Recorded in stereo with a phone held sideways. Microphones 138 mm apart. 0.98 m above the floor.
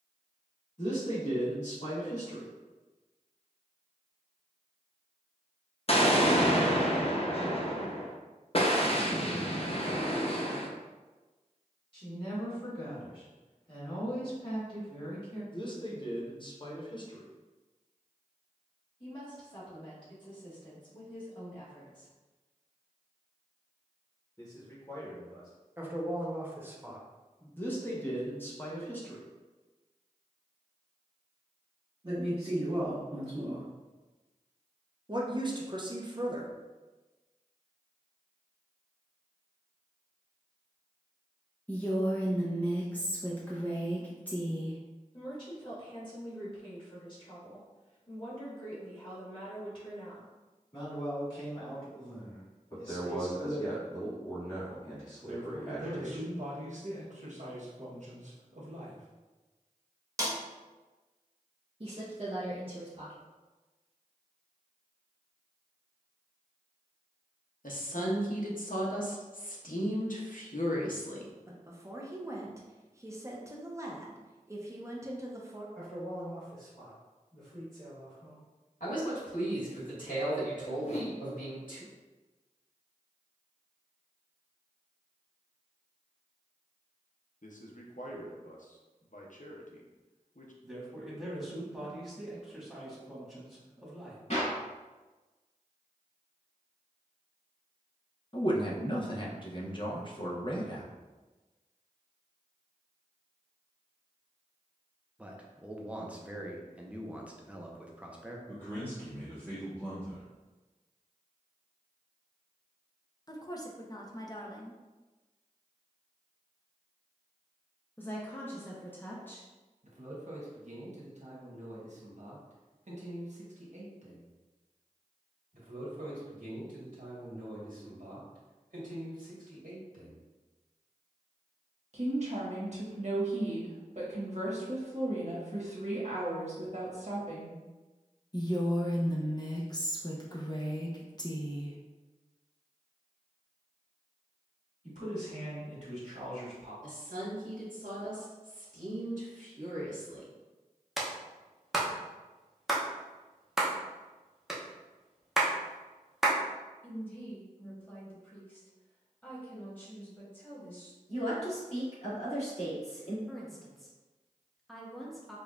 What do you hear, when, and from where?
0.8 s a man speaking: 60° left (ahead or behind), 1.5 m
5.9 s an explosion: 45° left (ahead or behind), 0.5 m
11.9 s a woman speaking: 35° left (ahead or behind), 1.7 m
15.5 s a man speaking: 35° left (ahead or behind), 0.8 m
19.0 s a woman speaking: 35° left (ahead or behind), 1.8 m
24.4 s a man speaking: 20° left (ahead or behind), 0.8 m
25.8 s a man speaking: 15° right (ahead or behind), 0.8 m
27.6 s a man speaking: 15° left (ahead or behind), 0.8 m
32.0 s a man speaking: 35° right (ahead or behind), 1.3 m
35.1 s a woman speaking: 35° right (ahead or behind), 0.6 m
41.7 s a woman speaking: 10° left (ahead or behind), 0.6 m
45.1 s a woman speaking: 35° left (ahead or behind), 1.7 m
50.7 s a man speaking: 40° left (ahead or behind), 1.8 m
52.7 s a man speaking: 30° left (ahead or behind), 1.9 m
55.2 s a man speaking: 60° right (ahead or behind), 1.1 m
60.2 s a snare drum: 25° right (ahead or behind), 0.8 m
61.8 s a woman speaking: 45° right (ahead or behind), 0.8 m
67.6 s a woman speaking: 80° left, 0.8 m
71.5 s a woman speaking: 20° right (ahead or behind), 0.6 m
75.8 s a man speaking: 35° left (ahead or behind), 1.6 m
78.8 s a man speaking: 70° left (ahead or behind), 1.9 m
80.8 s a whoosh: 50° left (ahead or behind), 0.6 m
87.4 s a man speaking: 65° left (ahead or behind), 0.7 m
90.6 s a man speaking: centre (ahead or behind), 1.3 m
94.3 s a clap: 50° left (ahead or behind), 1.5 m
98.3 s a man speaking: 35° left (ahead or behind), 0.6 m
105.2 s a man speaking: 10° right (ahead or behind), 0.5 m
108.5 s a man speaking: 15° left (ahead or behind), 1.1 m
113.3 s a woman speaking: 25° left (ahead or behind), 0.6 m
118.0 s a woman speaking: 15° left (ahead or behind), 0.6 m
119.8 s a man speaking: 55° right (ahead or behind), 1.1 m
125.5 s a man speaking: 80° right, 1.6 m
131.9 s a woman speaking: 55° right (ahead or behind), 1.2 m
138.3 s a woman speaking: 30° left (ahead or behind), 0.6 m
144.8 s a man speaking: 55° right (ahead or behind), 1.8 m
146.8 s a woman speaking: 70° right (ahead or behind), 1.7 m
151.0 s a clap: centre (ahead or behind), 0.7 m
156.8 s a woman speaking: 15° left (ahead or behind), 1.3 m
161.1 s a woman speaking: 50° left (ahead or behind), 1.8 m
163.3 s a woman speaking: centre (ahead or behind), 0.8 m